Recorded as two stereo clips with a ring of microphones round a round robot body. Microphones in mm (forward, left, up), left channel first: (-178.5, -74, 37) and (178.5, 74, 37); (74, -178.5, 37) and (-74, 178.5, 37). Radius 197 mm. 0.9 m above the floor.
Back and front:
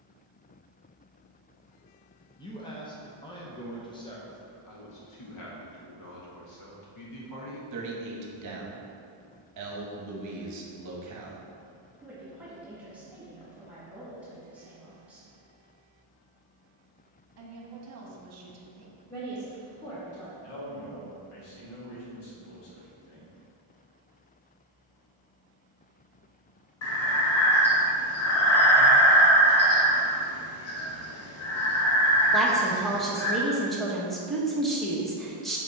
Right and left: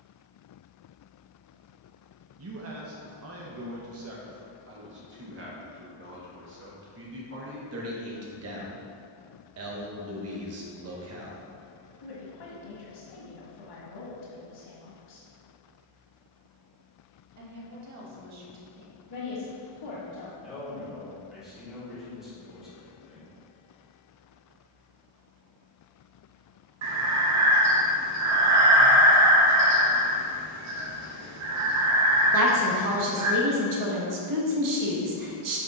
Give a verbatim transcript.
You asked if I am going to sacrifice. I was too happy to acknowledge myself to be the party. thirty-eight down. L. Louise Locale. It would be quite a dangerous thing, you know, for my role to be in the same office. And yet what else was she to think? Reddy is a poor adult. No, no, I see no reason to support such a thing. Blacksmith polishes ladies' and children's boots and shoes.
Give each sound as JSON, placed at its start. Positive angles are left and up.
{"t": 2.4, "sound": "a man speaking", "azimuth_deg": 130, "distance_m": 0.9}
{"t": 4.7, "sound": "a man speaking", "azimuth_deg": 170, "distance_m": 1.7}
{"t": 7.7, "sound": "a man speaking", "azimuth_deg": 65, "distance_m": 1.3}
{"t": 12.0, "sound": "a woman speaking", "azimuth_deg": -65, "distance_m": 1.8}
{"t": 17.4, "sound": "a woman speaking", "azimuth_deg": 70, "distance_m": 1.5}
{"t": 19.1, "sound": "a woman speaking", "azimuth_deg": -80, "distance_m": 1.3}
{"t": 20.4, "sound": "a man speaking", "azimuth_deg": -160, "distance_m": 2.5}
{"t": 26.8, "sound": "breathing", "azimuth_deg": 155, "distance_m": 0.9}
{"t": 32.3, "sound": "a woman speaking", "azimuth_deg": 115, "distance_m": 1.4}